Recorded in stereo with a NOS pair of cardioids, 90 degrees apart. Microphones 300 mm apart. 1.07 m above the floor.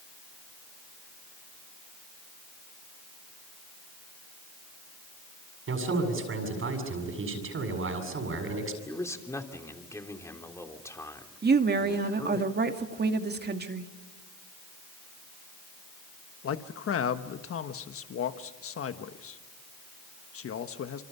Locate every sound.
5.7 s a man speaking: 45° right, 7 m
8.8 s a man speaking: 10° left, 3.5 m
11.4 s a woman speaking: 35° right, 2.5 m
16.4 s a man speaking: 50° left, 1.4 m